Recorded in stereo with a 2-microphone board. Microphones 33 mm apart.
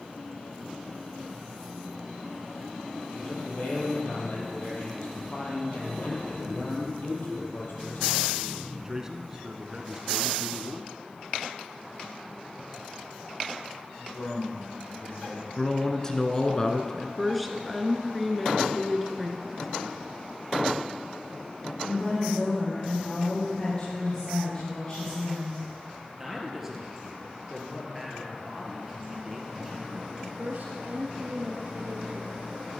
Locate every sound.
3.1 s a man speaking: 60° left (ahead or behind), 4 m
8.7 s a man speaking: 20° right (ahead or behind), 1.0 m
13.9 s a man speaking: 70° left (ahead or behind), 5 m
15.6 s a man speaking: 20° left (ahead or behind), 1.2 m
17.2 s a woman speaking: centre (ahead or behind), 1.6 m
21.8 s a woman speaking: 35° left (ahead or behind), 5.5 m
26.1 s a man speaking: 10° right (ahead or behind), 3 m
30.4 s a woman speaking: 60° right (ahead or behind), 2.5 m